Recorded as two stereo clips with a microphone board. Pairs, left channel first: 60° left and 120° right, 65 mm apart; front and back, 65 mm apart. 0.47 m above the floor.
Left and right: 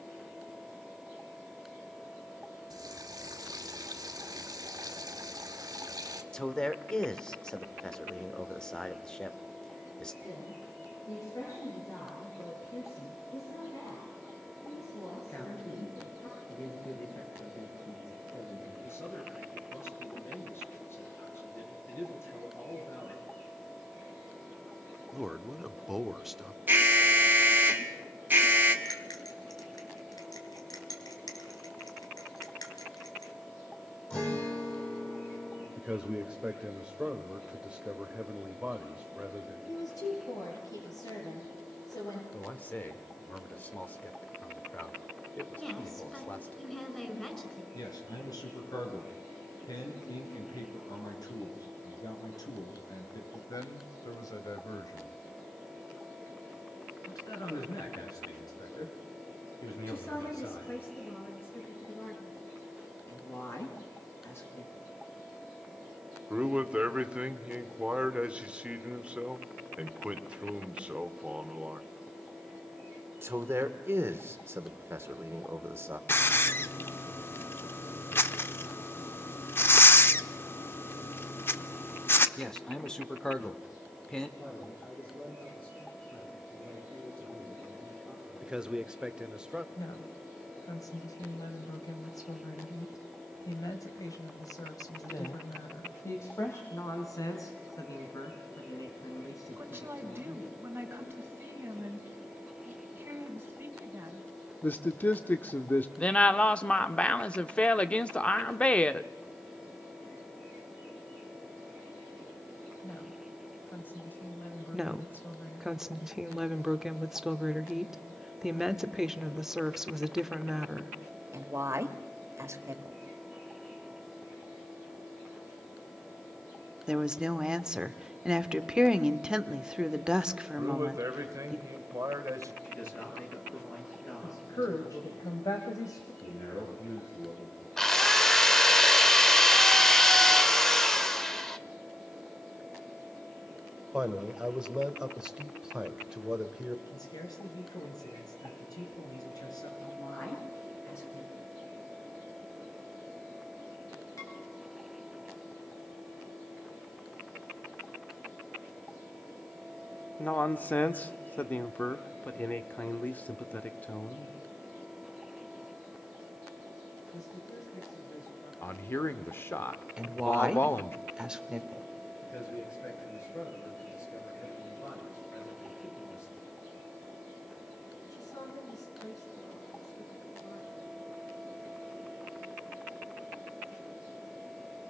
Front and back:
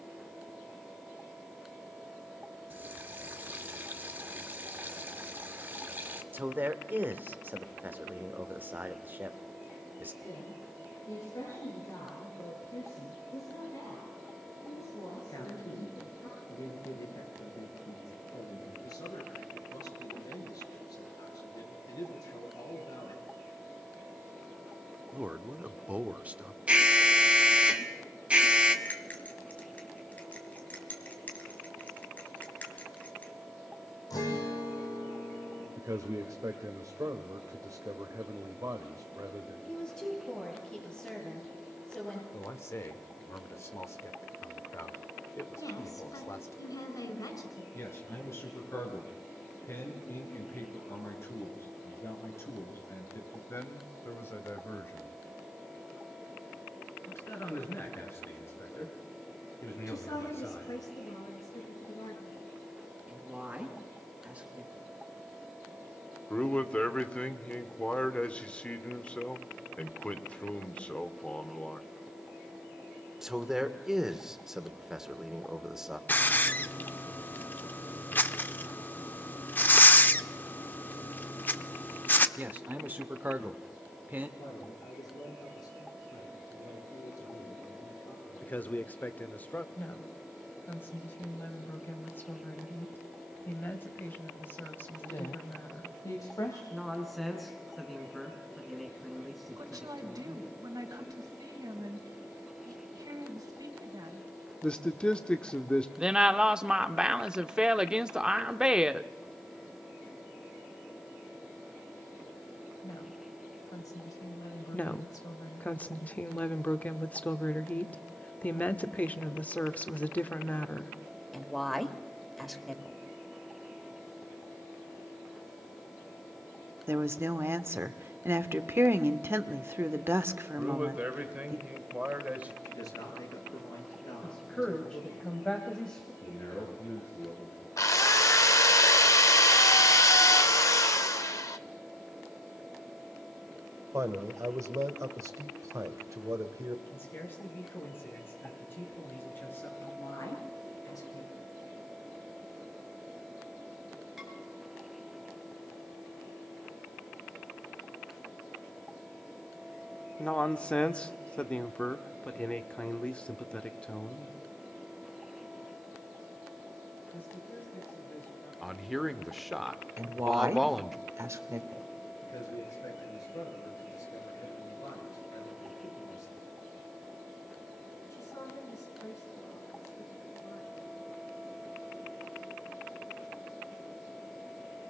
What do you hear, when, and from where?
2.7 s a running tap: 125° right, 1.9 m
6.3 s a man speaking: 135° left, 1.4 m
10.2 s a woman speaking: 30° left, 10 m
15.3 s a man speaking: 15° left, 9.5 m
18.8 s a man speaking: 10° left, 6.5 m
25.1 s a man speaking: 165° left, 0.8 m
26.7 s an alarm: 130° right, 2 m
28.9 s a bell: 65° left, 2.5 m
34.1 s a guitar: 10° right, 7 m
35.8 s a man speaking: 170° left, 1.5 m
39.7 s a woman speaking: 75° left, 9.5 m
42.3 s a man speaking: 10° left, 1.7 m
45.6 s a woman speaking: 20° right, 5 m
47.7 s a man speaking: 45° left, 6 m
53.5 s a man speaking: 45° left, 2 m
57.1 s a man speaking: 50° left, 6 m
59.9 s a woman speaking: straight ahead, 7 m
63.1 s a woman speaking: 110° left, 6 m
66.3 s a man speaking: 60° right, 1.4 m
73.2 s a man speaking: 100° right, 1.5 m
76.1 s a hiss: 35° left, 0.6 m
82.4 s a man speaking: 135° left, 1.4 m
84.4 s a man speaking: 5° right, 8 m
88.4 s a man speaking: 50° right, 1.1 m
89.8 s a woman speaking: 55° left, 3 m
95.1 s a woman speaking: 20° left, 3 m
96.7 s a man speaking: 90° left, 4.5 m
99.5 s a woman speaking: 175° right, 3.5 m
104.6 s a man speaking: 55° left, 0.9 m
106.0 s a woman speaking: 115° left, 0.8 m
112.8 s a woman speaking: straight ahead, 3 m
114.7 s a woman speaking: 45° right, 1.0 m
121.3 s a woman speaking: 90° right, 1.7 m
126.9 s a woman speaking: 170° left, 1.0 m
130.6 s a man speaking: 120° right, 2.5 m
132.6 s a man speaking: 5° left, 8 m
134.2 s a woman speaking: 75° left, 2.5 m
136.2 s a man speaking: 40° left, 7.5 m
137.8 s a drill: 20° right, 0.9 m
143.9 s a man speaking: 165° left, 2 m
146.9 s a man speaking: 55° left, 5.5 m
149.8 s a woman speaking: 15° left, 8 m
154.2 s dishes clattering: 95° left, 5.5 m
160.2 s a man speaking: 45° left, 0.9 m
167.1 s a man speaking: 55° left, 3.5 m
168.6 s a man speaking: 90° left, 1.0 m
170.0 s a woman speaking: 170° left, 1.7 m
172.2 s a man speaking: 15° left, 7.5 m
178.1 s a woman speaking: 35° left, 5.5 m